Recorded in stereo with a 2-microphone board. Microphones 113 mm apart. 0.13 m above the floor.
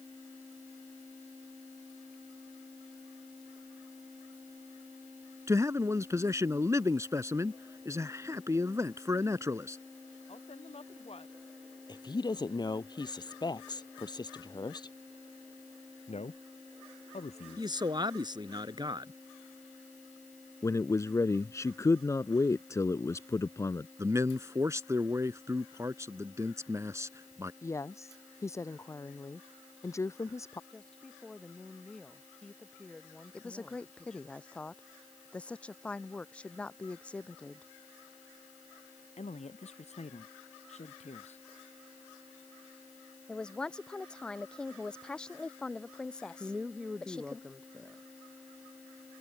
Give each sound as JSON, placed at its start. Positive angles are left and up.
{"t": 5.5, "sound": "a man speaking", "side_deg": -25}
{"t": 10.3, "sound": "a woman speaking", "side_deg": 60}
{"t": 11.9, "sound": "a woman speaking", "side_deg": 40}
{"t": 16.1, "sound": "a man speaking", "side_deg": 75}
{"t": 17.6, "sound": "a man speaking", "side_deg": -40}
{"t": 20.6, "sound": "a man speaking", "side_deg": 30}
{"t": 24.0, "sound": "a man speaking", "side_deg": -25}
{"t": 27.6, "sound": "a woman speaking", "side_deg": 25}
{"t": 30.7, "sound": "a woman speaking", "side_deg": 5}
{"t": 33.3, "sound": "a woman speaking", "side_deg": 10}
{"t": 39.2, "sound": "a man speaking", "side_deg": 85}
{"t": 43.3, "sound": "a man speaking", "side_deg": 5}
{"t": 46.4, "sound": "a woman speaking", "side_deg": -10}